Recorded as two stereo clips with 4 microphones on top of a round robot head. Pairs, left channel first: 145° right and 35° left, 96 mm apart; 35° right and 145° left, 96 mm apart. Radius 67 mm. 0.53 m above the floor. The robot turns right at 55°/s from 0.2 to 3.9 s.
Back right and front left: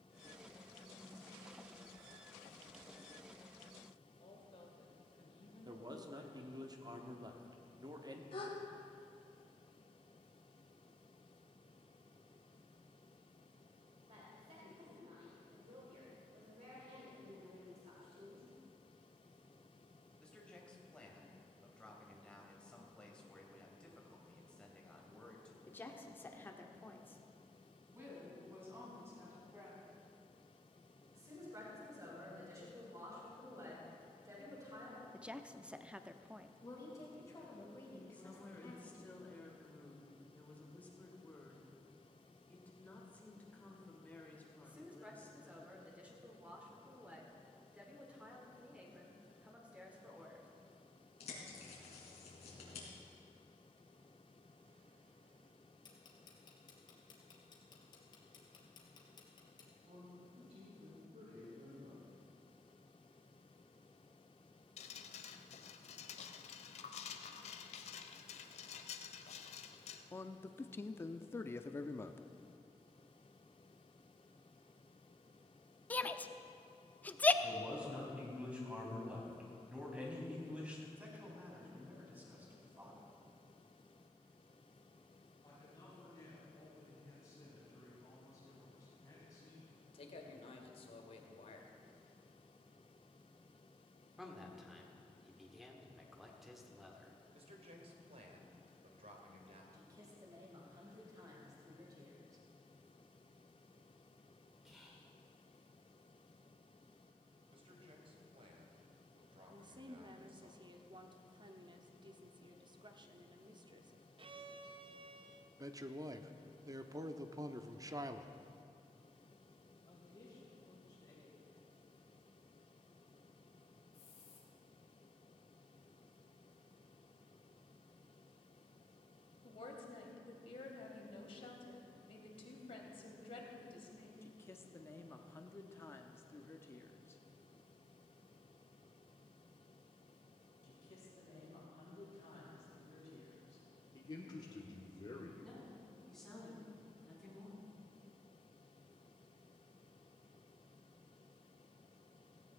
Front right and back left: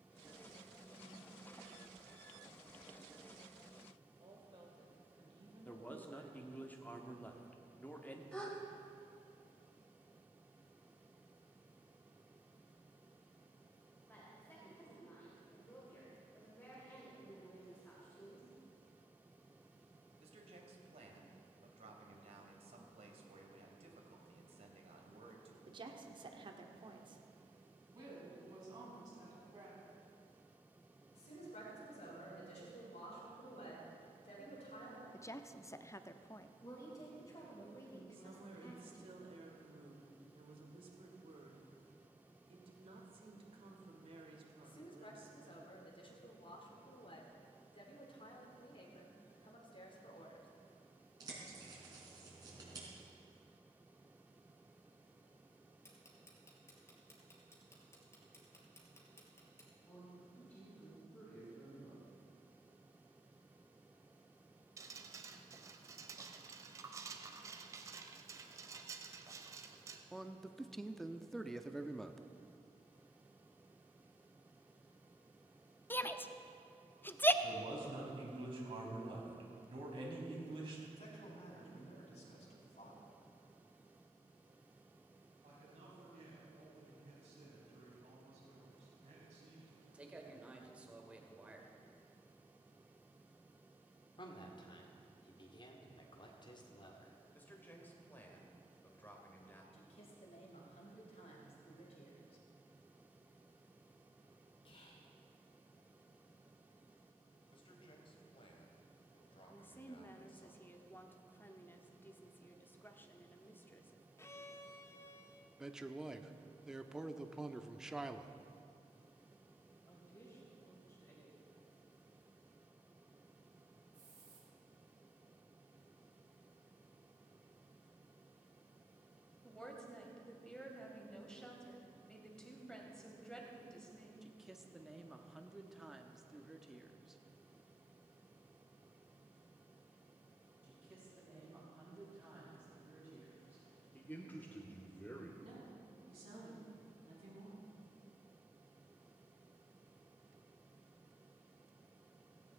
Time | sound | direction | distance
4.2 | a woman speaking | 175° right | 2 m
5.7 | a man speaking | 30° left | 1.5 m
8.3 | a gasp | 115° right | 2.5 m
14.1 | a woman speaking | 35° left | 3 m
20.2 | a man speaking | 135° left | 2.5 m
25.7 | a woman speaking | 150° left | 1.5 m
27.9 | a woman speaking | 100° left | 5 m
31.1 | a woman speaking | 25° right | 6.5 m
35.1 | a woman speaking | 35° right | 0.7 m
36.6 | a woman speaking | 90° right | 2.5 m
38.1 | a woman speaking | 140° left | 2.5 m
44.6 | a woman speaking | 40° right | 2 m
51.2 | a bird | 160° right | 4 m
55.9 | ticking | 100° right | 2.5 m
59.9 | a man speaking | 40° left | 6.5 m
64.8 | dripping | 155° right | 1.0 m
70.1 | a man speaking | 115° right | 0.7 m
75.9 | a shout | 85° right | 0.8 m
77.4 | a man speaking | 110° left | 4 m
81.0 | a man speaking | 35° right | 5 m
85.4 | a man speaking | 155° left | 4.5 m
89.9 | a man speaking | 135° right | 2 m
94.2 | a man speaking | 55° right | 1.7 m
97.3 | a man speaking | 35° left | 2.5 m
99.7 | a man speaking | 20° right | 3.5 m
104.7 | whispering | 55° right | 1.4 m
107.5 | a man speaking | straight ahead | 2.5 m
109.5 | a woman speaking | 30° left | 1.2 m
114.2 | a violin | 25° left | 0.9 m
115.6 | a man speaking | 65° left | 0.8 m
119.9 | a woman speaking | 95° right | 2.5 m
123.9 | a hiss | 170° right | 5.5 m
129.4 | a woman speaking | 115° right | 2.5 m
134.2 | a man speaking | 135° right | 0.9 m
140.6 | a man speaking | 140° right | 4.5 m
143.9 | a man speaking | 105° right | 1.5 m
145.4 | a woman speaking | 125° left | 5.5 m